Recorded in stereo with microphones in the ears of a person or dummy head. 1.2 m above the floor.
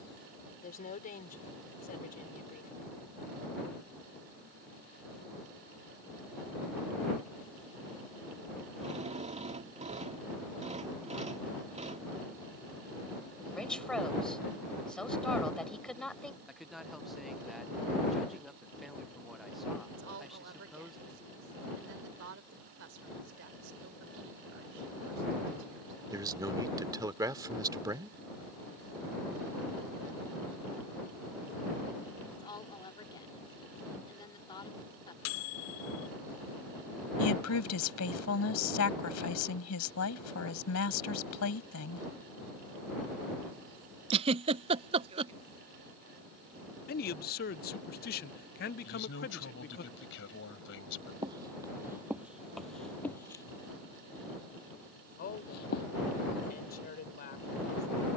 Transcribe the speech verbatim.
There's no danger, said Virginia briefly. Wrench froze, so startled that he could not think. I could not help saying that, judging up the family from what I saw, I should suppose it. And then the thought of the professor and his death still remained fresh. There's no need to telegraph for Mister Brand? That's all I'll ever get. And then the thought of the professor. He had proved his faithfulness, sacrificing his life for his master's plaything. Any absurd superstition can become accredited no because... to get the kettle or things, but... Oh, and Sheridan laughed.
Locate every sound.
0.6 s a woman speaking: 45° left (ahead or behind)
8.8 s a drill: 35° right (ahead or behind)
13.5 s a woman speaking: 5° left (ahead or behind)
16.5 s a man speaking: centre (ahead or behind)
20.0 s a woman speaking: 60° right (ahead or behind)
26.1 s a man speaking: 15° right (ahead or behind)
32.4 s a woman speaking: 25° left (ahead or behind)
35.2 s a microwave: 75° left (ahead or behind)
37.2 s a woman speaking: 90° left
44.1 s a giggle: 25° right (ahead or behind)
46.9 s a man speaking: 40° left (ahead or behind)
48.8 s a man speaking: 60° left (ahead or behind)
51.2 s footsteps: 20° right (ahead or behind); by 55.9 s 55° left (ahead or behind)
55.2 s a woman speaking: 50° left (ahead or behind)